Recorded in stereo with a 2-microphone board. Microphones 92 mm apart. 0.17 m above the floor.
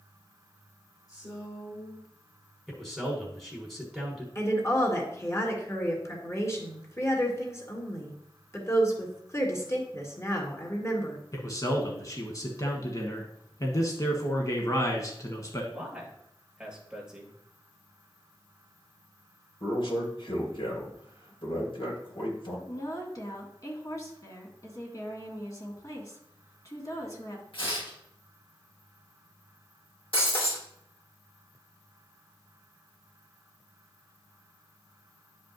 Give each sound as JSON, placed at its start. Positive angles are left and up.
{"t": 1.1, "sound": "a woman speaking", "side_deg": 40, "distance_m": 3.5}
{"t": 2.7, "sound": "a man speaking", "side_deg": 0, "distance_m": 1.3}
{"t": 4.3, "sound": "a woman speaking", "side_deg": 30, "distance_m": 1.9}
{"t": 11.3, "sound": "a man speaking", "side_deg": 35, "distance_m": 1.2}
{"t": 15.7, "sound": "a man speaking", "side_deg": -10, "distance_m": 3.0}
{"t": 19.6, "sound": "a man speaking", "side_deg": 60, "distance_m": 4.0}
{"t": 22.7, "sound": "a woman speaking", "side_deg": 40, "distance_m": 1.9}
{"t": 27.5, "sound": "tearing paper", "side_deg": 75, "distance_m": 3.5}
{"t": 30.1, "sound": "breaking glass", "side_deg": 80, "distance_m": 3.0}